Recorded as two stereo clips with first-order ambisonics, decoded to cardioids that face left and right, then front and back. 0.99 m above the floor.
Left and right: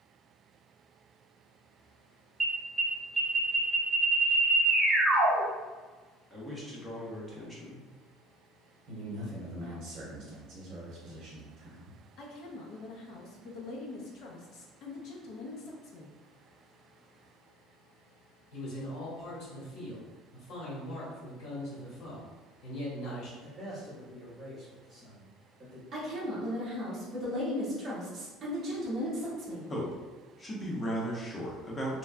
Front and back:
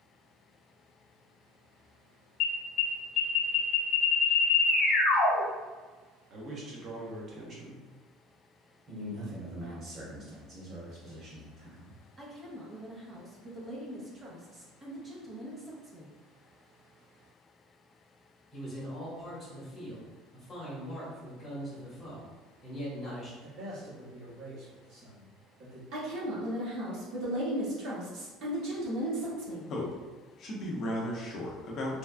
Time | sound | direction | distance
2.4 | an alarm | 15° right | 1.1 m
6.3 | a man speaking | 160° left | 0.7 m
8.9 | a man speaking | 125° right | 1.7 m
12.2 | a woman speaking | 110° left | 0.7 m
18.5 | a man speaking | 80° left | 1.3 m
23.4 | a man speaking | 165° right | 1.5 m
25.9 | a woman speaking | 155° right | 1.2 m
29.7 | a man speaking | 25° left | 0.7 m